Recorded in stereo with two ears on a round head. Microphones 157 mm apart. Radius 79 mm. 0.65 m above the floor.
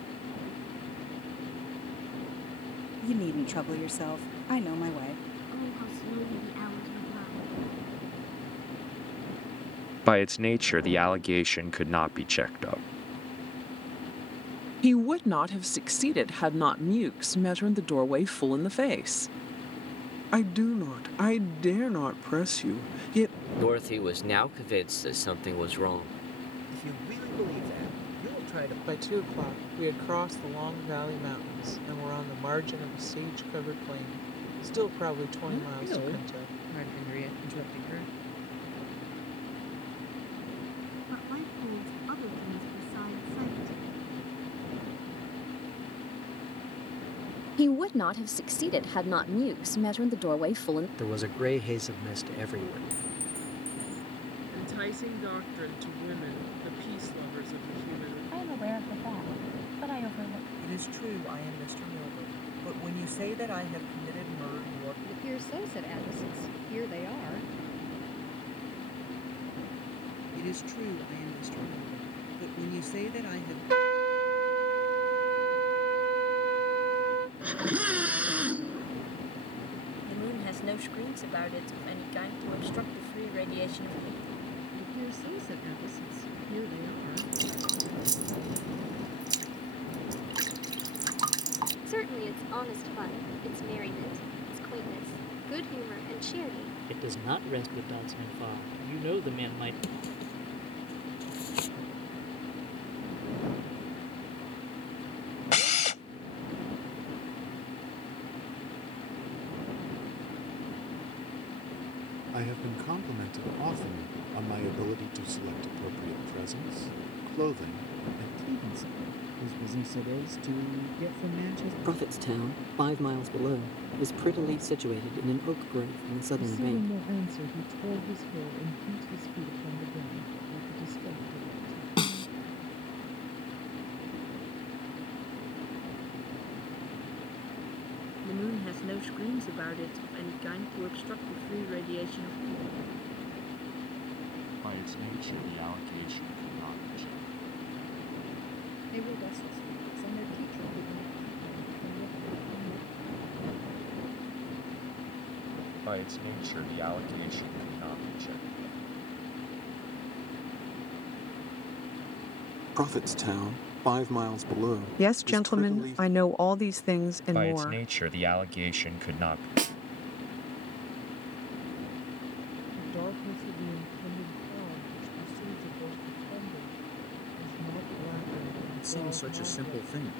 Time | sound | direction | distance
3.0 | a woman speaking | 30° left (ahead or behind) | ?
5.5 | a woman speaking | 80° left | ?
10.1 | a man speaking | centre (ahead or behind) | ?
14.8 | a woman speaking | centre (ahead or behind) | ?
20.3 | a woman speaking | 5° left (ahead or behind) | ?
23.6 | a man speaking | 60° left (ahead or behind) | ?
26.7 | a man speaking | 75° right (ahead or behind) | ?
28.9 | a woman speaking | 25° right (ahead or behind) | ?
35.5 | a woman speaking | 55° left (ahead or behind) | ?
41.1 | a woman speaking | 85° right | ?
47.6 | a woman speaking | 20° left (ahead or behind) | ?
51.0 | a man speaking | centre (ahead or behind) | ?
52.9 | a clink | 10° right (ahead or behind) | ?
54.5 | a woman speaking | 75° right (ahead or behind) | ?
58.3 | a woman speaking | 10° right (ahead or behind) | ?
60.6 | a woman speaking | 15° right (ahead or behind) | ?
65.0 | a woman speaking | 10° left (ahead or behind) | ?
70.4 | a woman speaking | 50° left (ahead or behind) | ?
73.7 | a trumpet | 60° right (ahead or behind) | ?
77.4 | a scream | 10° right (ahead or behind) | ?
80.1 | a woman speaking | 75° left (ahead or behind) | ?
84.7 | a woman speaking | 45° right (ahead or behind) | ?
87.2 | dripping | 25° right (ahead or behind) | ?
91.9 | a woman speaking | 10° left (ahead or behind) | ?
96.9 | a man speaking | 45° right (ahead or behind) | ?
99.8 | a drawer | 60° left (ahead or behind) | ?
105.5 | a drill | 45° left (ahead or behind) | ?
112.3 | a man speaking | 50° right (ahead or behind) | ?
118.4 | a man speaking | 70° right (ahead or behind) | ?
121.8 | a man speaking | 35° right (ahead or behind) | ?
126.4 | a woman speaking | 20° right (ahead or behind) | ?
132.0 | a snare drum | 30° left (ahead or behind) | ?
138.2 | a woman speaking | 5° left (ahead or behind) | ?
144.6 | a man speaking | 30° right (ahead or behind) | ?
148.9 | a woman speaking | 65° left (ahead or behind) | ?
155.8 | a man speaking | 30° right (ahead or behind) | ?
162.8 | a man speaking | 20° right (ahead or behind) | ?
165.0 | a woman speaking | 15° left (ahead or behind) | ?
167.3 | a man speaking | 50° right (ahead or behind) | ?
169.6 | a snare drum | 45° right (ahead or behind) | ?
172.8 | a woman speaking | 45° left (ahead or behind) | ?
178.8 | a man speaking | 15° left (ahead or behind) | ?